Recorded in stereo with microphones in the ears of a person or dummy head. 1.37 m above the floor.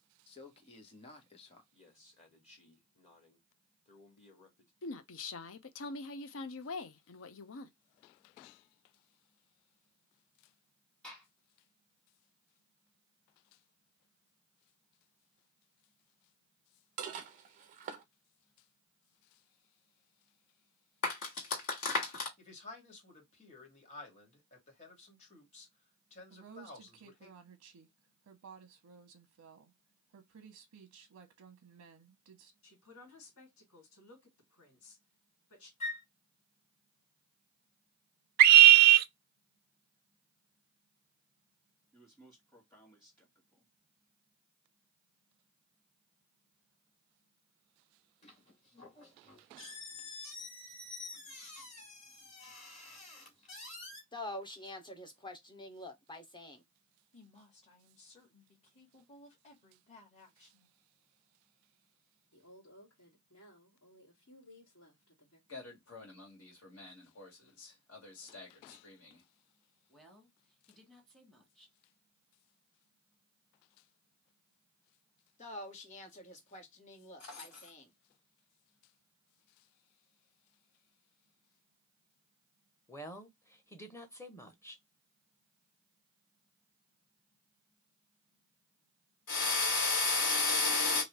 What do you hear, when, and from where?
0.3 s a man speaking: 30° left (ahead or behind), 1.1 m
1.7 s a man speaking: 40° left (ahead or behind), 1.2 m
4.8 s a woman speaking: 75° left (ahead or behind), 0.7 m
11.0 s a gunshot: 5° left (ahead or behind), 1.7 m
17.0 s dishes clattering: 45° right (ahead or behind), 0.6 m
21.0 s a clap: 75° left (ahead or behind), 2 m
22.4 s a man speaking: 40° left (ahead or behind), 1.8 m
26.3 s a woman speaking: 85° right, 0.7 m
32.6 s a man speaking: 80° left, 2 m
35.8 s a flute: 45° left (ahead or behind), 1.1 m
38.4 s a scream: 55° right (ahead or behind), 0.6 m
41.9 s a man speaking: 15° left (ahead or behind), 1.6 m
48.2 s a squeak: 40° left (ahead or behind), 1.5 m
54.1 s a woman speaking: 25° left (ahead or behind), 0.6 m
57.1 s a woman speaking: 40° left (ahead or behind), 1.2 m
62.3 s a woman speaking: 80° left, 1.8 m
65.5 s a man speaking: 85° left, 1.9 m
69.9 s a woman speaking: centre (ahead or behind), 1.4 m
75.4 s a woman speaking: 40° left (ahead or behind), 1.3 m
77.2 s a drawer: 60° left (ahead or behind), 1.8 m
82.9 s a woman speaking: 20° left (ahead or behind), 0.7 m
89.3 s a drill: 65° left (ahead or behind), 1.8 m